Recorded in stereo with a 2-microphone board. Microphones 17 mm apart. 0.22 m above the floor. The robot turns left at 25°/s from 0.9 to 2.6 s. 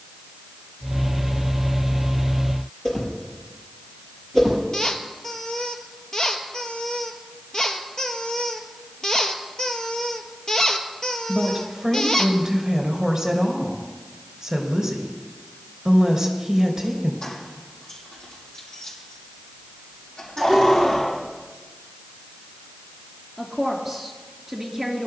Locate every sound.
2.9 s a whoosh: 20° left (ahead or behind), 5 m
4.7 s a squeak: 30° left (ahead or behind), 1.3 m
11.3 s a woman speaking: 30° right (ahead or behind), 3.5 m
17.2 s keys jangling: 85° left, 5.5 m
20.4 s laughter: 40° right (ahead or behind), 8.5 m
23.4 s a woman speaking: 10° right (ahead or behind), 3 m